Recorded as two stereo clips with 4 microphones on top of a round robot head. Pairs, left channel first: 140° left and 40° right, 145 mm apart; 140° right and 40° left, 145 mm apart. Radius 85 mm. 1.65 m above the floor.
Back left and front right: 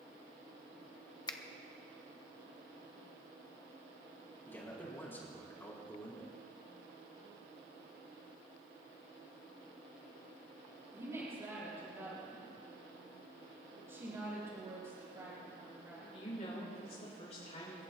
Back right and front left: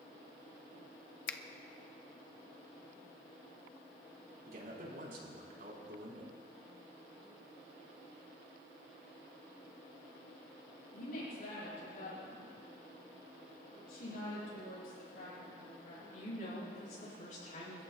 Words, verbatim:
Yan natin once, pagkatawag ko yun. He makes that up. She nodded towards the crack on the ground. You know, it's the first time you've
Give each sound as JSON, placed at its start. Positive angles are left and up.
{"t": 1.3, "sound": "a finger snap", "azimuth_deg": -160, "distance_m": 0.6}
{"t": 4.5, "sound": "a man speaking", "azimuth_deg": 65, "distance_m": 4.0}
{"t": 10.9, "sound": "a woman speaking", "azimuth_deg": -110, "distance_m": 6.5}
{"t": 16.1, "sound": "a woman speaking", "azimuth_deg": -170, "distance_m": 7.5}